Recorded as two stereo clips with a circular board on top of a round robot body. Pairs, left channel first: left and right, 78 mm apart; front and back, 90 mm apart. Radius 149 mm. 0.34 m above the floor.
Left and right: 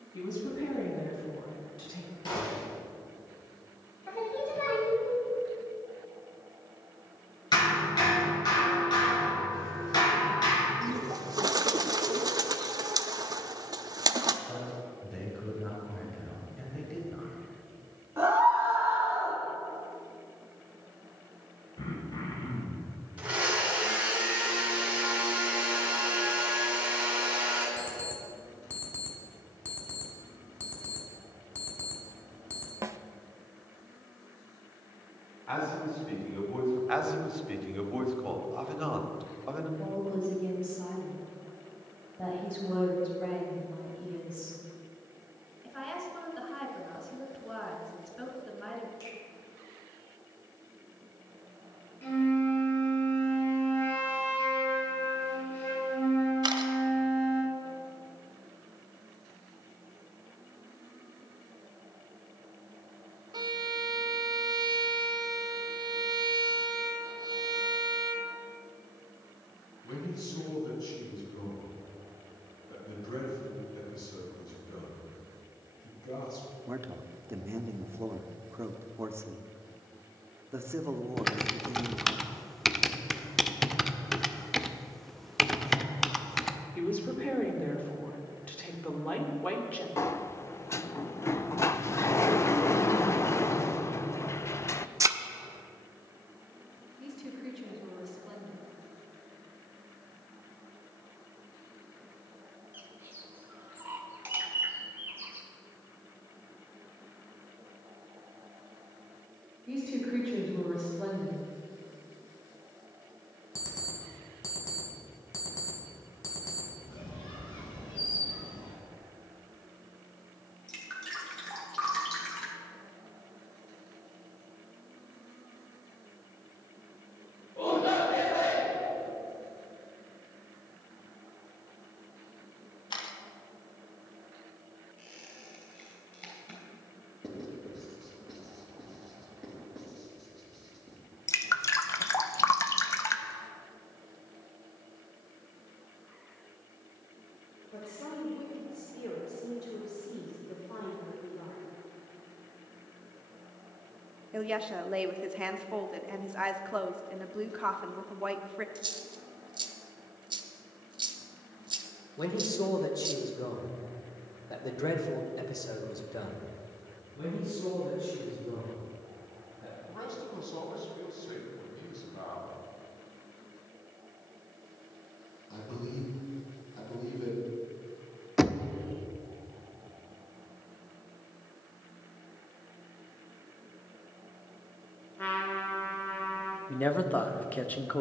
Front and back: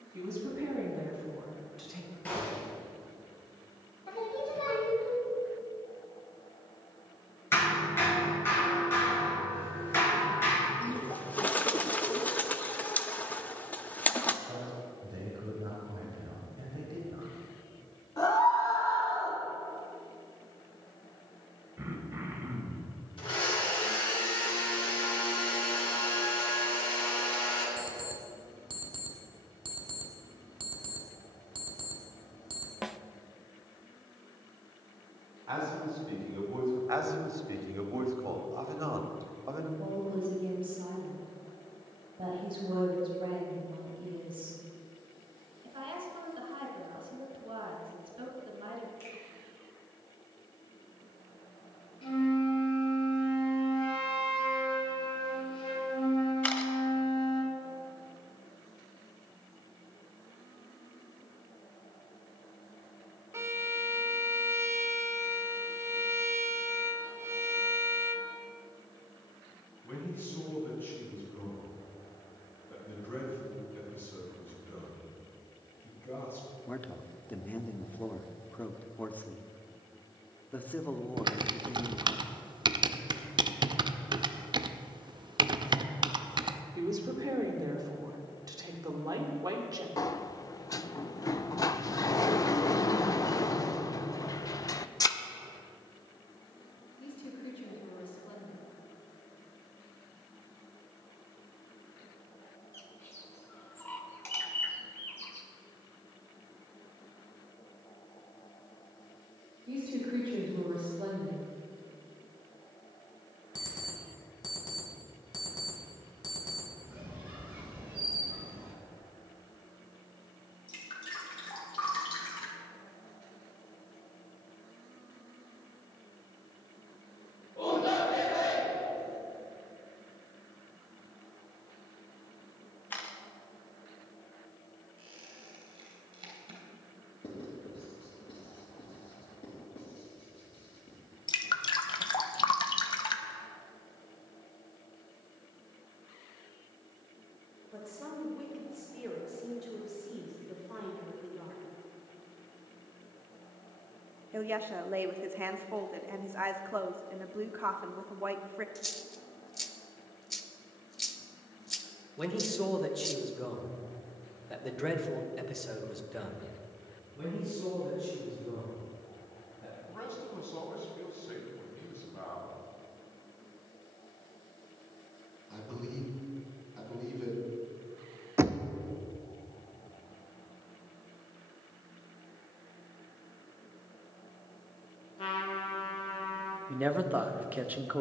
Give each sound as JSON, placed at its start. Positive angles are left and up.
{"t": 0.1, "sound": "a woman speaking", "azimuth_deg": 130, "distance_m": 4.0}
{"t": 2.2, "sound": "a gunshot", "azimuth_deg": 75, "distance_m": 3.5}
{"t": 4.1, "sound": "singing", "azimuth_deg": 25, "distance_m": 2.5}
{"t": 7.5, "sound": "hammering", "azimuth_deg": 65, "distance_m": 4.5}
{"t": 10.8, "sound": "a bird", "azimuth_deg": -70, "distance_m": 0.6}
{"t": 14.5, "sound": "a man speaking", "azimuth_deg": 165, "distance_m": 2.5}
{"t": 18.2, "sound": "a scream", "azimuth_deg": -40, "distance_m": 2.5}
{"t": 21.8, "sound": "throat clearing", "azimuth_deg": 120, "distance_m": 1.5}
{"t": 23.2, "sound": "a blender", "azimuth_deg": -20, "distance_m": 2.5}
{"t": 27.8, "sound": "an alarm clock", "azimuth_deg": 160, "distance_m": 1.4}
{"t": 32.8, "sound": "a snare drum", "azimuth_deg": -95, "distance_m": 0.6}
{"t": 35.5, "sound": "a man speaking", "azimuth_deg": 145, "distance_m": 4.5}
{"t": 36.9, "sound": "a man speaking", "azimuth_deg": -170, "distance_m": 1.5}
{"t": 39.8, "sound": "a woman speaking", "azimuth_deg": 160, "distance_m": 3.0}
{"t": 45.6, "sound": "a woman speaking", "azimuth_deg": 170, "distance_m": 3.0}
{"t": 49.0, "sound": "a finger snap", "azimuth_deg": 60, "distance_m": 4.0}
{"t": 52.0, "sound": "a flute", "azimuth_deg": 25, "distance_m": 2.5}
{"t": 56.4, "sound": "a camera shutter", "azimuth_deg": -70, "distance_m": 1.1}
{"t": 63.3, "sound": "a violin", "azimuth_deg": -120, "distance_m": 0.6}
{"t": 69.8, "sound": "a man speaking", "azimuth_deg": 65, "distance_m": 4.0}
{"t": 76.7, "sound": "a man speaking", "azimuth_deg": -60, "distance_m": 0.9}
{"t": 81.2, "sound": "typing on a keyboard", "azimuth_deg": 175, "distance_m": 0.6}
{"t": 86.8, "sound": "a woman speaking", "azimuth_deg": 155, "distance_m": 2.0}
{"t": 90.0, "sound": "a sliding door", "azimuth_deg": 40, "distance_m": 0.5}
{"t": 95.0, "sound": "a thud", "azimuth_deg": -45, "distance_m": 0.6}
{"t": 97.0, "sound": "a woman speaking", "azimuth_deg": -5, "distance_m": 3.5}
{"t": 102.7, "sound": "a bird", "azimuth_deg": -45, "distance_m": 1.6}
{"t": 109.7, "sound": "a woman speaking", "azimuth_deg": 170, "distance_m": 2.5}
{"t": 113.5, "sound": "an alarm clock", "azimuth_deg": 40, "distance_m": 2.5}
{"t": 116.8, "sound": "a squeak", "azimuth_deg": 110, "distance_m": 2.0}
{"t": 120.7, "sound": "dripping", "azimuth_deg": 10, "distance_m": 3.5}
{"t": 127.6, "sound": "a shout", "azimuth_deg": 40, "distance_m": 2.5}
{"t": 132.9, "sound": "a camera shutter", "azimuth_deg": 70, "distance_m": 1.0}
{"t": 135.0, "sound": "a squeak", "azimuth_deg": 160, "distance_m": 3.0}
{"t": 137.2, "sound": "writing", "azimuth_deg": 0, "distance_m": 4.0}
{"t": 141.3, "sound": "dripping", "azimuth_deg": 35, "distance_m": 0.5}
{"t": 147.7, "sound": "a woman speaking", "azimuth_deg": 95, "distance_m": 2.0}
{"t": 154.3, "sound": "a woman speaking", "azimuth_deg": -150, "distance_m": 0.9}
{"t": 158.8, "sound": "a dropped coin", "azimuth_deg": -85, "distance_m": 0.7}
{"t": 162.2, "sound": "a man speaking", "azimuth_deg": 85, "distance_m": 1.6}
{"t": 167.2, "sound": "a man speaking", "azimuth_deg": 90, "distance_m": 4.5}
{"t": 169.9, "sound": "a man speaking", "azimuth_deg": 60, "distance_m": 3.0}
{"t": 175.5, "sound": "a man speaking", "azimuth_deg": 95, "distance_m": 4.0}
{"t": 178.4, "sound": "knocking", "azimuth_deg": -175, "distance_m": 0.6}
{"t": 185.2, "sound": "a trumpet", "azimuth_deg": 25, "distance_m": 2.0}
{"t": 186.7, "sound": "a man speaking", "azimuth_deg": 130, "distance_m": 1.0}